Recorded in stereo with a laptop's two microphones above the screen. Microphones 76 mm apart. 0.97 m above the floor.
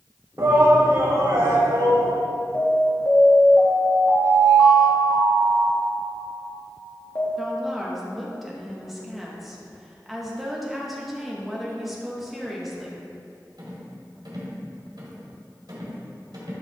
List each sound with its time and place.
0.4 s a shout: 50° right (ahead or behind), 0.9 m; by 2.1 s 75° right (ahead or behind), 2.0 m
2.5 s an alarm: 65° left (ahead or behind), 1.2 m
7.4 s a woman speaking: centre (ahead or behind), 0.9 m
13.6 s a rattle: 75° right (ahead or behind), 2 m